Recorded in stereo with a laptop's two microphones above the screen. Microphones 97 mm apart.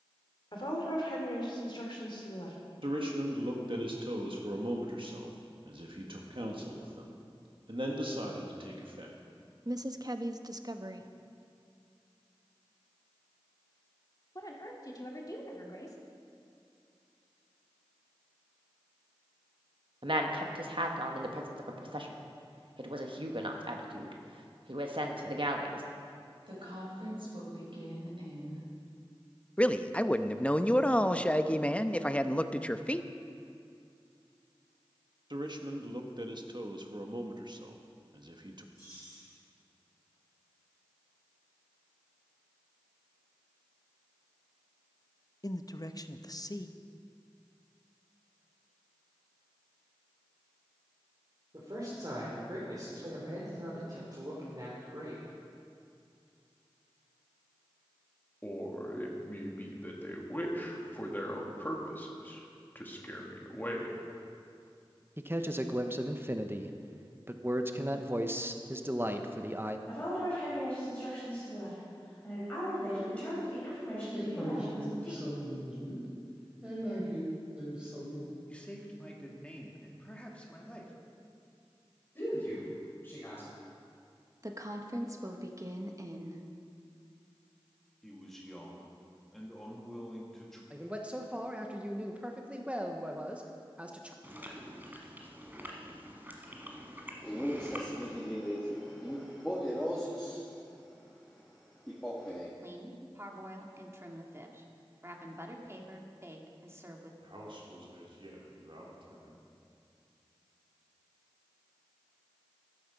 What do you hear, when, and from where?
0.5 s a woman speaking: 55° left (ahead or behind), 2.5 m
2.8 s a man speaking: 60° right (ahead or behind), 1.5 m
9.7 s a woman speaking: 40° right (ahead or behind), 0.9 m
14.3 s a woman speaking: 40° left (ahead or behind), 1.9 m
20.0 s a woman speaking: 65° right (ahead or behind), 1.1 m
26.5 s a woman speaking: 65° right (ahead or behind), 5.5 m
29.6 s a man speaking: 15° left (ahead or behind), 0.7 m
35.3 s a man speaking: 50° right (ahead or behind), 1.4 m
38.8 s keys jangling: 40° left (ahead or behind), 5.5 m
45.4 s a man speaking: 40° left (ahead or behind), 0.8 m
51.5 s a man speaking: 45° right (ahead or behind), 3 m
58.4 s a man speaking: 20° left (ahead or behind), 1.4 m
65.2 s a man speaking: 25° right (ahead or behind), 0.8 m
69.9 s a woman speaking: 15° left (ahead or behind), 4 m
74.1 s a man speaking: 10° right (ahead or behind), 4 m
78.5 s a man speaking: 10° left (ahead or behind), 1.5 m
82.2 s a man speaking: 25° left (ahead or behind), 4 m
84.4 s a woman speaking: 35° right (ahead or behind), 1.0 m
88.0 s a man speaking: 5° left (ahead or behind), 2.0 m
90.7 s a man speaking: 15° right (ahead or behind), 0.8 m
94.2 s chewing: 20° right (ahead or behind), 1.2 m
97.2 s a man speaking: 5° left (ahead or behind), 2 m
102.6 s a woman speaking: 30° right (ahead or behind), 2.0 m
107.2 s a man speaking: 60° right (ahead or behind), 3 m